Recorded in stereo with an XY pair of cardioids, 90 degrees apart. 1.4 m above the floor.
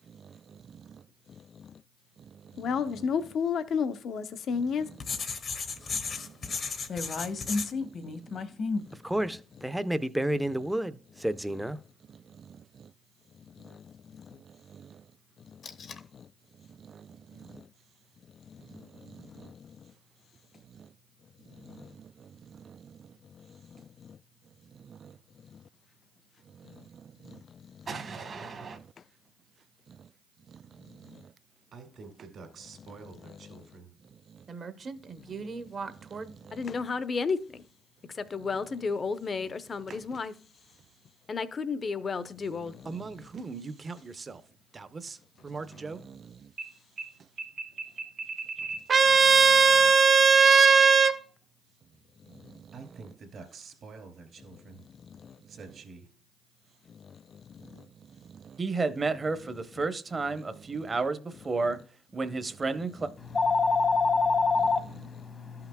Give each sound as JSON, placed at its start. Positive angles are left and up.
{"t": 2.6, "sound": "a woman speaking", "azimuth_deg": 70, "distance_m": 0.6}
{"t": 5.0, "sound": "writing", "azimuth_deg": 55, "distance_m": 0.8}
{"t": 6.9, "sound": "a woman speaking", "azimuth_deg": 55, "distance_m": 1.0}
{"t": 8.9, "sound": "a man speaking", "azimuth_deg": -5, "distance_m": 0.5}
{"t": 15.6, "sound": "tape being pulled", "azimuth_deg": 65, "distance_m": 0.9}
{"t": 27.9, "sound": "an explosion", "azimuth_deg": -50, "distance_m": 1.2}
{"t": 31.7, "sound": "a man speaking", "azimuth_deg": -65, "distance_m": 2.0}
{"t": 34.5, "sound": "a woman speaking", "azimuth_deg": -45, "distance_m": 0.9}
{"t": 36.5, "sound": "a woman speaking", "azimuth_deg": 45, "distance_m": 0.6}
{"t": 42.9, "sound": "a man speaking", "azimuth_deg": -35, "distance_m": 0.7}
{"t": 46.6, "sound": "an alarm", "azimuth_deg": -55, "distance_m": 1.5}
{"t": 48.9, "sound": "a trumpet", "azimuth_deg": -45, "distance_m": 0.7}
{"t": 52.7, "sound": "a man speaking", "azimuth_deg": -65, "distance_m": 2.5}
{"t": 58.6, "sound": "a man speaking", "azimuth_deg": -30, "distance_m": 0.8}
{"t": 63.2, "sound": "a phone ringing", "azimuth_deg": 35, "distance_m": 0.8}